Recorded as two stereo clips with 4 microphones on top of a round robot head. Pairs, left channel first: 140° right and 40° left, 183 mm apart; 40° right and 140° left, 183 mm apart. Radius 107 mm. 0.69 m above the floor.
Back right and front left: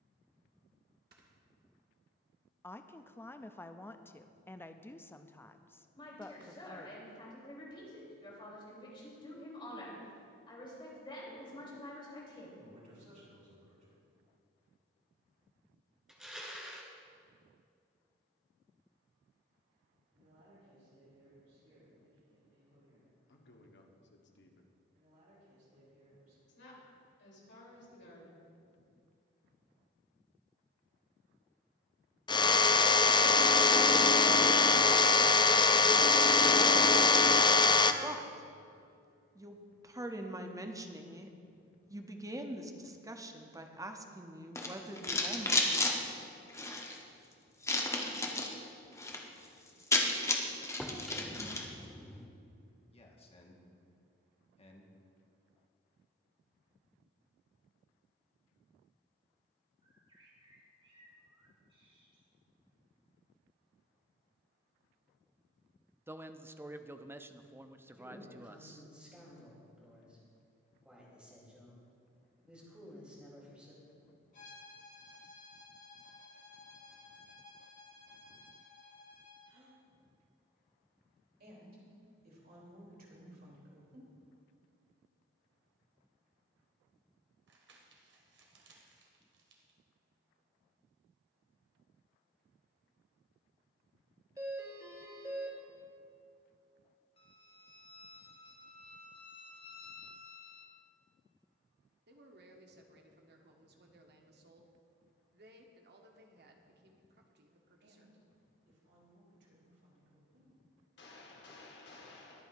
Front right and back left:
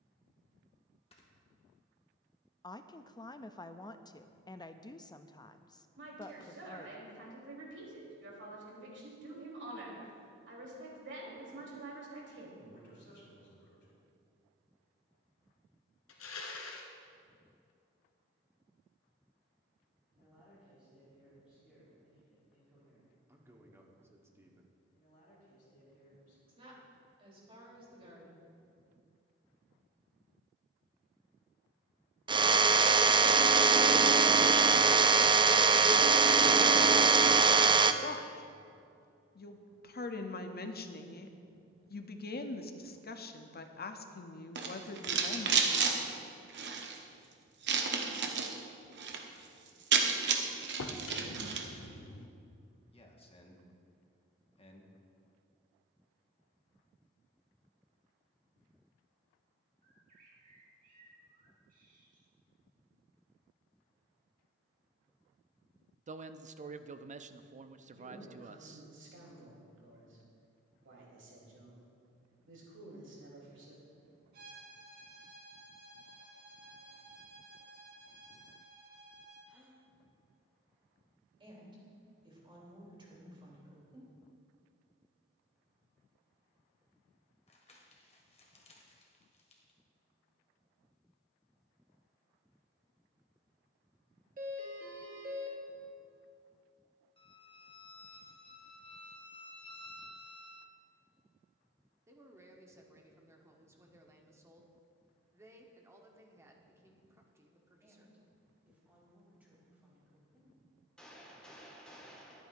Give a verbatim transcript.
I can climb if I want to, and I do sometimes, but dear sir, prefer the emphatically repeated. Your father's convictions do him honor. I respect them as much as I respect him. Winter session was approaching. In the latter case, they appeared obscure, intricate, incoherent. I'm going up, said Stephen. In the latter case, they appeared obscure. Snap, as far as the garden. But, you'll pardon my mentioning it, you began this discussion by asking me whether the end... Yes, and and So ends the story of Gilgamesh in the form which survives Stephen, a to us. consummate scoundrel, Lord, quietly said Joe, whose coolness never forsook. And, if on your return you find it open? They were rarely separated from their homes when their land was sold. They and all that they had became the property of the purchaser. And if on your return you find it open?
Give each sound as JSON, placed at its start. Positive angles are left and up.
{"t": 1.1, "sound": "snoring", "azimuth_deg": 15, "distance_m": 2.0}
{"t": 2.6, "sound": "a woman speaking", "azimuth_deg": -75, "distance_m": 0.6}
{"t": 6.0, "sound": "a woman speaking", "azimuth_deg": 155, "distance_m": 4.0}
{"t": 12.6, "sound": "a man speaking", "azimuth_deg": -10, "distance_m": 4.5}
{"t": 16.1, "sound": "crushing", "azimuth_deg": -45, "distance_m": 1.4}
{"t": 20.1, "sound": "a man speaking", "azimuth_deg": 55, "distance_m": 4.5}
{"t": 23.3, "sound": "a man speaking", "azimuth_deg": -145, "distance_m": 1.5}
{"t": 24.9, "sound": "a man speaking", "azimuth_deg": 0, "distance_m": 5.0}
{"t": 26.5, "sound": "a woman speaking", "azimuth_deg": -160, "distance_m": 3.5}
{"t": 32.3, "sound": "a drill", "azimuth_deg": 180, "distance_m": 0.6}
{"t": 38.0, "sound": "a woman speaking", "azimuth_deg": -30, "distance_m": 0.9}
{"t": 44.5, "sound": "a rattle", "azimuth_deg": 145, "distance_m": 1.3}
{"t": 50.8, "sound": "a drawer", "azimuth_deg": -50, "distance_m": 0.9}
{"t": 52.9, "sound": "a man speaking", "azimuth_deg": -90, "distance_m": 1.7}
{"t": 59.8, "sound": "a bird", "azimuth_deg": 100, "distance_m": 2.5}
{"t": 66.1, "sound": "a man speaking", "azimuth_deg": 115, "distance_m": 0.6}
{"t": 67.9, "sound": "a man speaking", "azimuth_deg": 125, "distance_m": 4.0}
{"t": 74.3, "sound": "a violin", "azimuth_deg": 175, "distance_m": 4.0}
{"t": 79.5, "sound": "a gasp", "azimuth_deg": 60, "distance_m": 2.5}
{"t": 81.4, "sound": "a woman speaking", "azimuth_deg": 75, "distance_m": 3.5}
{"t": 87.5, "sound": "crumpling", "azimuth_deg": 15, "distance_m": 1.8}
{"t": 94.4, "sound": "a doorbell", "azimuth_deg": 110, "distance_m": 2.5}
{"t": 97.2, "sound": "a violin", "azimuth_deg": -90, "distance_m": 1.5}
{"t": 102.1, "sound": "a man speaking", "azimuth_deg": 65, "distance_m": 1.4}
{"t": 107.8, "sound": "a woman speaking", "azimuth_deg": 60, "distance_m": 3.5}
{"t": 111.0, "sound": "a gunshot", "azimuth_deg": -125, "distance_m": 2.0}